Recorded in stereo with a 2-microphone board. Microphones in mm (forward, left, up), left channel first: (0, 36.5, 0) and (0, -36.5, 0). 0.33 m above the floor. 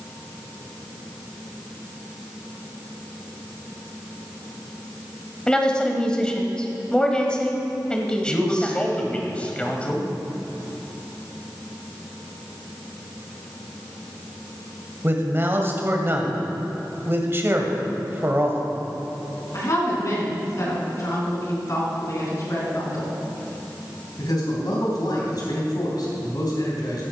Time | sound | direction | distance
5.5 | a woman speaking | 10° left (ahead or behind) | 1.5 m
8.3 | a man speaking | 15° left (ahead or behind) | 1.7 m
15.0 | a man speaking | 30° right (ahead or behind) | 1.5 m
19.5 | a woman speaking | 45° left (ahead or behind) | 4 m
24.2 | a man speaking | 60° left (ahead or behind) | 2.5 m